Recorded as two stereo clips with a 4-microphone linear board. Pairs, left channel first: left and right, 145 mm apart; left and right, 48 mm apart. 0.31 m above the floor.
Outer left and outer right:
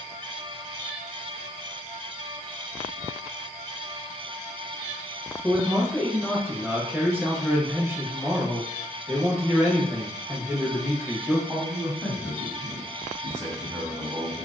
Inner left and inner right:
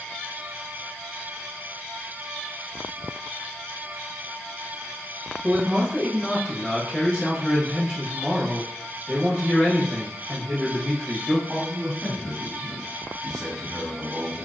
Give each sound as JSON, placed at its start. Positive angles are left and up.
{"t": 5.4, "sound": "a man speaking", "side_deg": -15, "distance_m": 0.9}
{"t": 11.5, "sound": "a man speaking", "side_deg": 10, "distance_m": 1.5}